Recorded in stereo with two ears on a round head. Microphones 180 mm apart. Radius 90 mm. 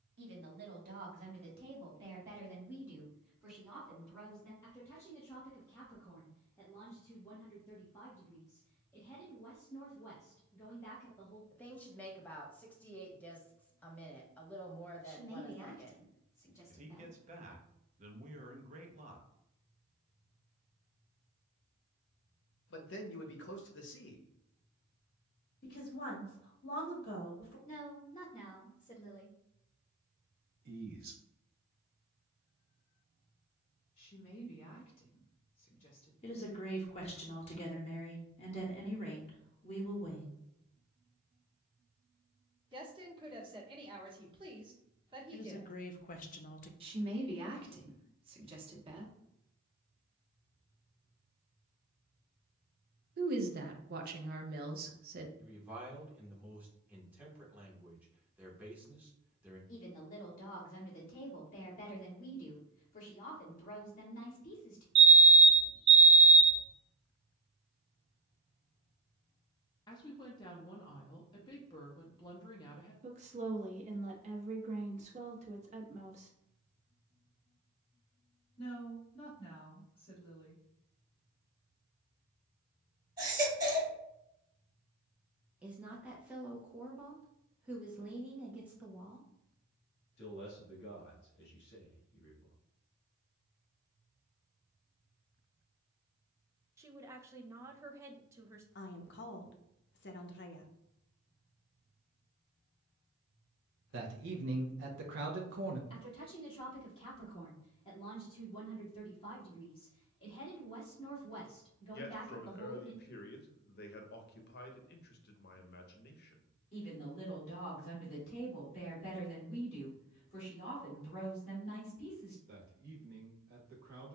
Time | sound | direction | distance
0.2 | a woman speaking | 60° right (ahead or behind) | 1.3 m
4.6 | a woman speaking | 15° left (ahead or behind) | 1.0 m
11.5 | a woman speaking | 10° left (ahead or behind) | 1.0 m
15.0 | a woman speaking | 15° left (ahead or behind) | 1.7 m
16.7 | a man speaking | 35° right (ahead or behind) | 0.8 m
22.7 | a man speaking | 65° left (ahead or behind) | 0.8 m
25.6 | a woman speaking | 50° left (ahead or behind) | 1.7 m
27.7 | a woman speaking | 20° left (ahead or behind) | 0.7 m
30.6 | a man speaking | 50° right (ahead or behind) | 1.0 m
34.0 | a woman speaking | 30° left (ahead or behind) | 0.7 m
36.2 | a woman speaking | 30° left (ahead or behind) | 0.8 m
42.7 | a woman speaking | 25° right (ahead or behind) | 1.2 m
45.3 | a woman speaking | 40° left (ahead or behind) | 0.5 m
46.8 | a woman speaking | 30° right (ahead or behind) | 1.0 m
53.2 | a woman speaking | 45° right (ahead or behind) | 0.6 m
55.4 | a man speaking | 10° right (ahead or behind) | 1.0 m
59.7 | a woman speaking | 40° left (ahead or behind) | 1.2 m
65.0 | a fire alarm | 55° right (ahead or behind) | 1.8 m
69.9 | a woman speaking | 20° left (ahead or behind) | 0.7 m
73.0 | a woman speaking | 35° right (ahead or behind) | 0.9 m
78.6 | a woman speaking | 30° left (ahead or behind) | 1.4 m
83.2 | a baby crying | 20° right (ahead or behind) | 1.4 m
85.6 | a woman speaking | 5° right (ahead or behind) | 0.7 m
90.2 | a man speaking | 60° left (ahead or behind) | 1.6 m
96.8 | a woman speaking | 15° right (ahead or behind) | 0.5 m
98.8 | a woman speaking | 55° left (ahead or behind) | 0.6 m
103.9 | a man speaking | 65° right (ahead or behind) | 0.8 m
105.9 | a woman speaking | 25° left (ahead or behind) | 2 m
111.9 | a man speaking | 55° left (ahead or behind) | 0.7 m
116.7 | a woman speaking | 35° left (ahead or behind) | 1.7 m
122.5 | a man speaking | 50° right (ahead or behind) | 1.3 m